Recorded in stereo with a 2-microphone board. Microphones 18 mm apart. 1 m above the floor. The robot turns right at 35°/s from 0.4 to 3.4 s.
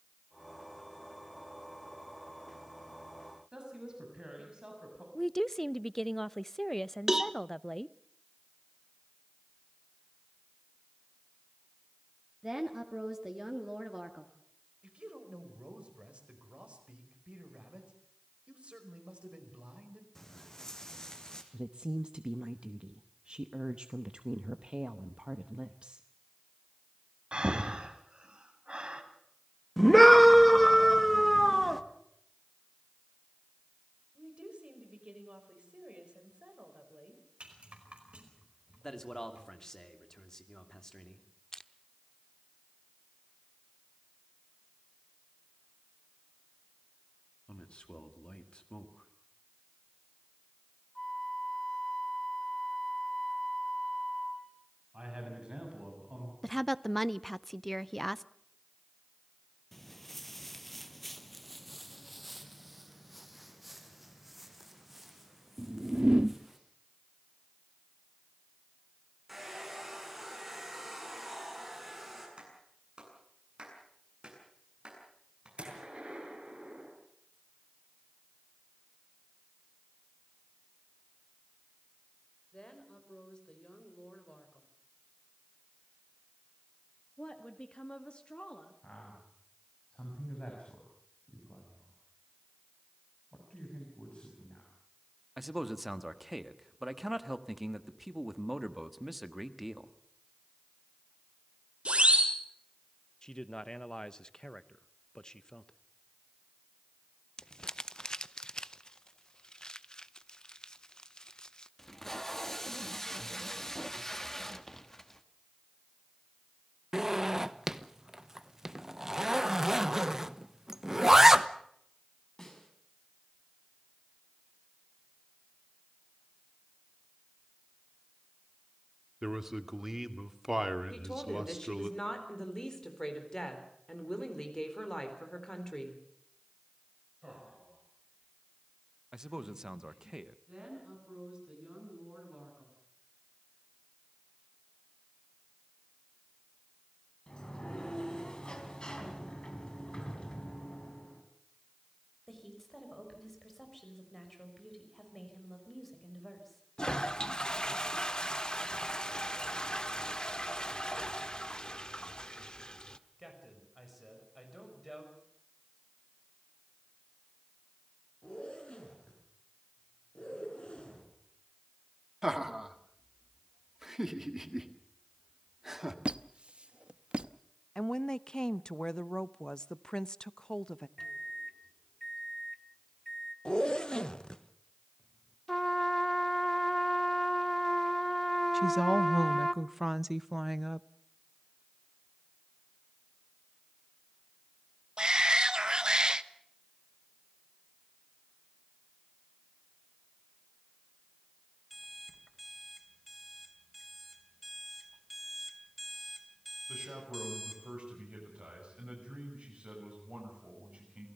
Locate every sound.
3.5 s a woman speaking: 40° right (ahead or behind), 6 m
5.2 s a woman speaking: 15° left (ahead or behind), 0.5 m
7.1 s a cowbell: 30° right (ahead or behind), 1.1 m
12.4 s a woman speaking: 25° right (ahead or behind), 1.8 m
14.8 s a man speaking: 80° right, 5 m
20.1 s footsteps: 20° left (ahead or behind), 2.5 m; by 21.4 s 40° left (ahead or behind), 2.5 m
21.5 s a woman speaking: 65° right (ahead or behind), 0.9 m
27.3 s breathing: 60° right (ahead or behind), 2.5 m
29.8 s a scream: 10° left (ahead or behind), 1.9 m
34.1 s a woman speaking: 80° right, 5.5 m
37.4 s a rattle: 75° right (ahead or behind), 5 m
38.8 s a man speaking: 35° left (ahead or behind), 2.5 m
41.5 s crushing: 40° left (ahead or behind), 0.8 m
47.5 s a man speaking: 65° left (ahead or behind), 2 m
51.0 s a flute: 30° left (ahead or behind), 3 m
54.9 s a man speaking: 55° right (ahead or behind), 6 m
56.4 s a woman speaking: 10° left (ahead or behind), 0.6 m
59.7 s footsteps: 10° left (ahead or behind), 1.0 m; by 66.6 s centre (ahead or behind), 3.5 m
65.6 s a whoosh: 55° right (ahead or behind), 0.8 m
69.3 s a hair dryer: 5° right (ahead or behind), 7.5 m
72.4 s a clap: 50° right (ahead or behind), 8.5 m
75.6 s a gunshot: 80° right, 7.5 m
82.5 s a woman speaking: 50° left (ahead or behind), 4.5 m
87.2 s a woman speaking: 65° left (ahead or behind), 2 m
88.8 s a man speaking: 85° left, 6.5 m
95.4 s a man speaking: centre (ahead or behind), 1.3 m
101.8 s a siren: 80° right, 4.5 m
103.2 s a man speaking: 40° left (ahead or behind), 1.0 m
107.4 s crumpling: 40° left (ahead or behind), 0.7 m
111.8 s tape being pulled: 20° left (ahead or behind), 1.3 m
116.9 s a zipper: 25° right (ahead or behind), 0.9 m
122.4 s a snare drum: 30° left (ahead or behind), 5 m
129.2 s a man speaking: 20° right (ahead or behind), 1.9 m
130.9 s a woman speaking: 35° left (ahead or behind), 4 m
137.2 s laughter: 35° right (ahead or behind), 4.5 m
139.1 s a man speaking: 35° right (ahead or behind), 1.0 m
140.5 s a woman speaking: 40° right (ahead or behind), 10 m
147.3 s a sliding door: 50° left (ahead or behind), 3.5 m
152.3 s a woman speaking: 10° left (ahead or behind), 5 m
156.8 s a toilet flushing: 50° left (ahead or behind), 1.0 m
163.2 s a man speaking: 5° left (ahead or behind), 6.5 m
168.2 s a zipper: 85° left, 6 m
172.2 s laughter: 25° right (ahead or behind), 1.8 m
176.1 s a squeak: 70° right (ahead or behind), 0.6 m
177.8 s a woman speaking: 35° left (ahead or behind), 0.6 m
181.0 s a microwave: 30° left (ahead or behind), 1.5 m
183.4 s a zipper: 45° left (ahead or behind), 1.0 m
185.5 s a trumpet: 15° left (ahead or behind), 0.8 m
188.5 s a woman speaking: 10° right (ahead or behind), 0.6 m
195.0 s a shout: 45° right (ahead or behind), 1.0 m
201.7 s an alarm clock: centre (ahead or behind), 3 m
206.7 s a man speaking: 70° right (ahead or behind), 7 m